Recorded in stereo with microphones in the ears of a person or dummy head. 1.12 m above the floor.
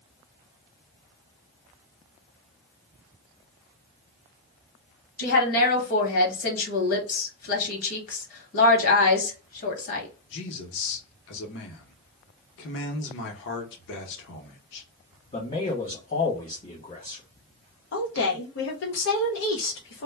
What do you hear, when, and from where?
5.2 s a woman speaking: 50° left (ahead or behind), 1.1 m
10.3 s a man speaking: 70° left (ahead or behind), 0.9 m
15.3 s a man speaking: 45° left (ahead or behind), 1.3 m
17.9 s a woman speaking: 65° left (ahead or behind), 0.8 m